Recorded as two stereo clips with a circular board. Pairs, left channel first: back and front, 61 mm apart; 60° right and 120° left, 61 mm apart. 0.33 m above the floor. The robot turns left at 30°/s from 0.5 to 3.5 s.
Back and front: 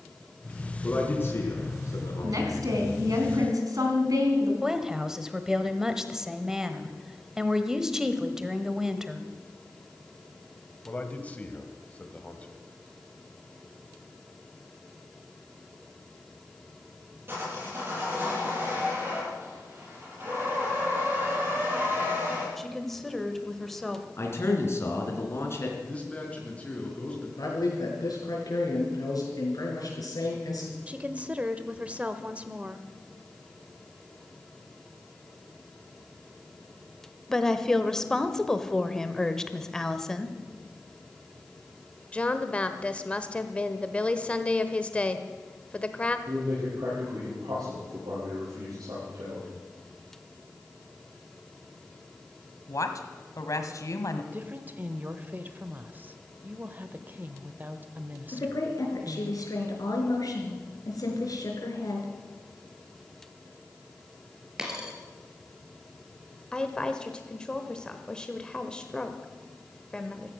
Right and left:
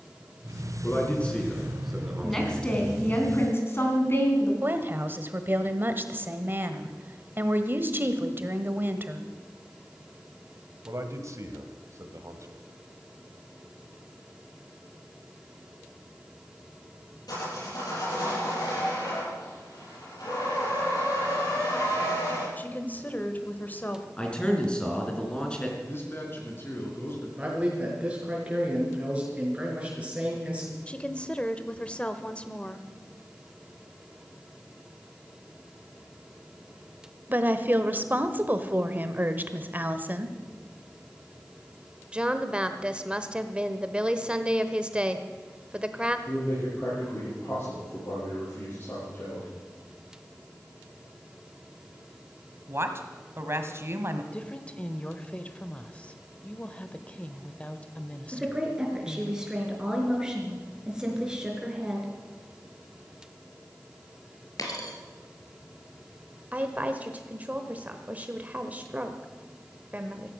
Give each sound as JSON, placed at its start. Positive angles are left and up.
{"t": 0.8, "sound": "a man speaking", "azimuth_deg": -120, "distance_m": 4.5}
{"t": 2.2, "sound": "a woman speaking", "azimuth_deg": 25, "distance_m": 4.0}
{"t": 4.6, "sound": "a woman speaking", "azimuth_deg": 80, "distance_m": 1.3}
{"t": 10.8, "sound": "a man speaking", "azimuth_deg": 120, "distance_m": 2.0}
{"t": 17.3, "sound": "sawing", "azimuth_deg": -55, "distance_m": 10.0}
{"t": 22.6, "sound": "a woman speaking", "azimuth_deg": -100, "distance_m": 1.5}
{"t": 24.2, "sound": "a man speaking", "azimuth_deg": -135, "distance_m": 4.0}
{"t": 25.8, "sound": "a man speaking", "azimuth_deg": -110, "distance_m": 4.5}
{"t": 27.4, "sound": "a man speaking", "azimuth_deg": -170, "distance_m": 6.5}
{"t": 30.9, "sound": "a woman speaking", "azimuth_deg": -25, "distance_m": 1.0}
{"t": 37.3, "sound": "a woman speaking", "azimuth_deg": 105, "distance_m": 1.1}
{"t": 42.1, "sound": "a woman speaking", "azimuth_deg": 160, "distance_m": 1.0}
{"t": 46.3, "sound": "a man speaking", "azimuth_deg": -10, "distance_m": 8.0}
{"t": 52.7, "sound": "a woman speaking", "azimuth_deg": 160, "distance_m": 1.8}
{"t": 54.3, "sound": "a woman speaking", "azimuth_deg": -15, "distance_m": 1.1}
{"t": 58.3, "sound": "a woman speaking", "azimuth_deg": -160, "distance_m": 4.0}
{"t": 64.6, "sound": "a dropped coin", "azimuth_deg": -80, "distance_m": 3.0}
{"t": 66.5, "sound": "a woman speaking", "azimuth_deg": 125, "distance_m": 1.1}